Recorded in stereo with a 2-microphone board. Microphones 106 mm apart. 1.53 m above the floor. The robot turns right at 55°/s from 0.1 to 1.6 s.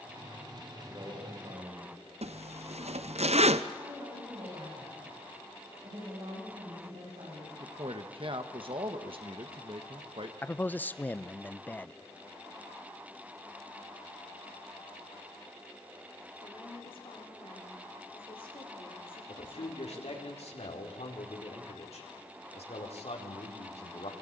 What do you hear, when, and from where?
0.9 s a man speaking: 35° right (ahead or behind), 6 m; by 3.2 s 75° right (ahead or behind), 6 m
2.2 s a zipper: 85° right, 0.8 m
3.7 s a woman speaking: 65° right (ahead or behind), 9 m
7.6 s a man speaking: 55° right (ahead or behind), 1.4 m
10.4 s a man speaking: 15° left (ahead or behind), 0.7 m
16.4 s a woman speaking: 60° left (ahead or behind), 4.5 m
19.3 s a man speaking: 85° left, 4 m